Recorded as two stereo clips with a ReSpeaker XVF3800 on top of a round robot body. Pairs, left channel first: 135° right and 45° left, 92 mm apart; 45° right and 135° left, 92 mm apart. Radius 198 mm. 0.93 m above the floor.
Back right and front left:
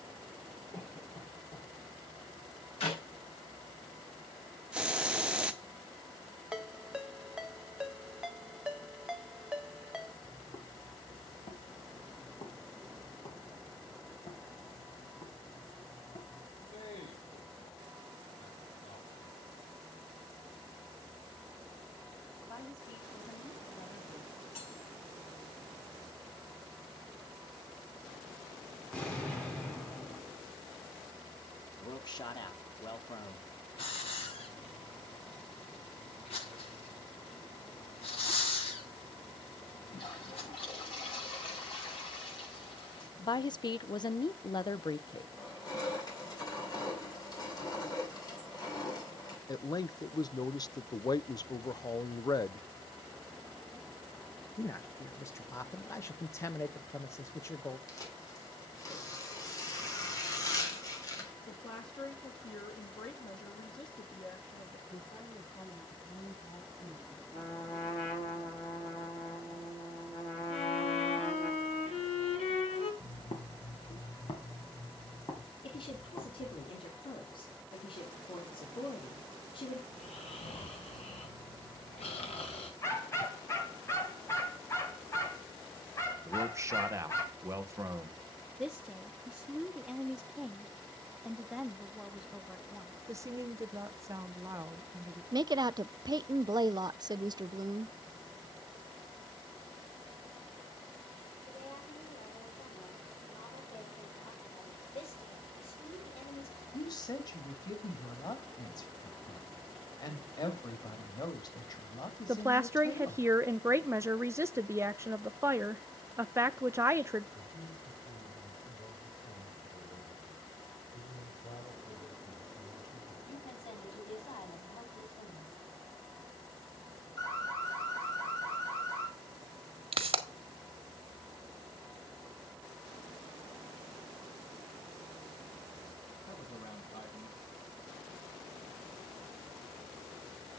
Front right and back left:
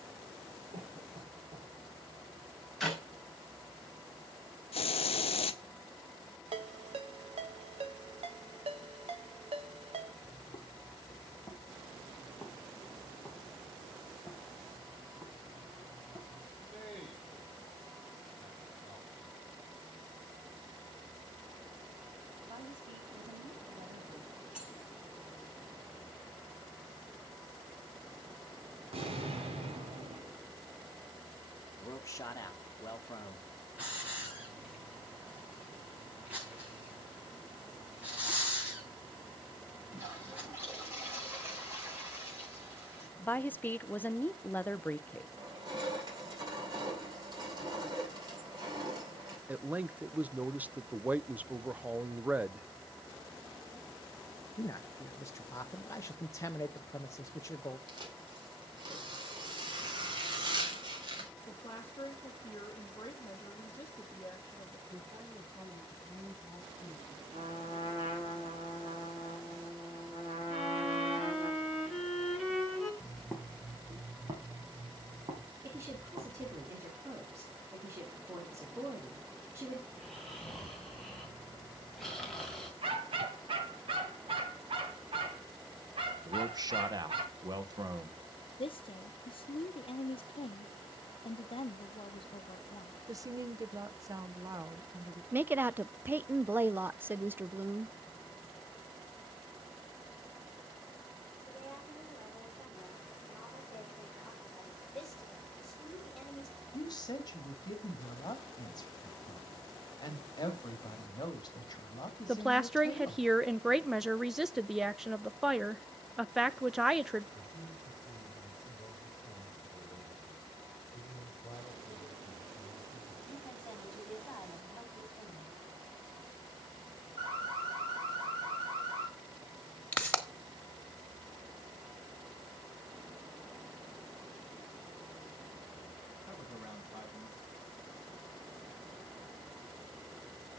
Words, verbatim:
Rope shot out, well thrown. By his feet was a neat leather briefcase. At length it was noticed that the white was overhauling the red. Do not fear, Mister Popham, that I shall contaminate the premises with your gold. The plastering for fear in great measure resisted the action of the Confederate fighters at Rains Hall Field. If he should positively interpose, if he should put forth his authority, she would... Rope shot out, well thrown. This day he slew the enemy's king, and then the war was over at once. The singing did not sound loud under the... Make it out to Peyton Blaylock, said Mister Bloom. Good afternoon, ladies and gentlemen. Novel Bakery dot com. This day he slew the enemy's king. You said you would give me your luck, answered Big Brother. And everybody knows that your luck is in your tail. The plastering had here in great measure resisted the action of the fire, a fact which I attribute. Refused to plead against those responsible later on, giving him trial for this initiation. You consented to the assignment to help the king. That was around five minutes.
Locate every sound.
0.7 s a cough: 165° left, 4 m
2.8 s a clap: 135° right, 5.5 m
4.7 s a hiss: 35° right, 0.6 m
6.5 s a ringtone: 125° left, 1.0 m
10.2 s footsteps: 85° right, 1.7 m; by 16.5 s 155° right, 4 m
16.6 s a man speaking: 140° right, 6 m
22.4 s a woman speaking: 170° left, 5.5 m
24.6 s cutlery clinking: 145° right, 8 m
28.9 s an explosion: 145° left, 4 m
31.8 s a man speaking: 100° right, 2.0 m
33.8 s a hiss: 150° right, 6.5 m
39.9 s a toilet flushing: 160° right, 7.5 m
43.2 s a woman speaking: 110° right, 0.7 m
45.4 s crushing: straight behind, 6.5 m
49.5 s a man speaking: 160° right, 0.7 m
54.6 s a man speaking: 90° right, 0.8 m
57.9 s tearing paper: 170° left, 4 m
61.5 s a woman speaking: 105° right, 1.8 m
64.9 s a woman speaking: 175° right, 5 m
67.3 s a trumpet: 150° right, 7.5 m
70.5 s a violin: 135° right, 4.5 m
73.0 s footsteps: 120° right, 1.2 m; by 76.6 s 165° left, 5 m
75.6 s a woman speaking: 165° right, 3 m
79.9 s snoring: 130° right, 3 m
82.8 s a dog barking: 165° left, 1.2 m
86.2 s a man speaking: 100° left, 1.5 m
88.6 s a woman speaking: 40° right, 0.8 m
93.1 s a woman speaking: 95° left, 1.0 m
95.3 s a woman speaking: 70° left, 0.5 m
101.5 s a woman speaking: 145° right, 4.5 m
104.9 s a woman speaking: 135° right, 7 m
106.7 s a woman speaking: 90° right, 2.5 m
112.3 s a woman speaking: 55° left, 0.8 m
117.3 s a man speaking: 100° right, 6.5 m
123.3 s a woman speaking: 120° right, 6.5 m
127.2 s an alarm: 175° left, 4.5 m
129.9 s a pop: 30° left, 1.5 m
136.2 s a man speaking: 150° right, 7.5 m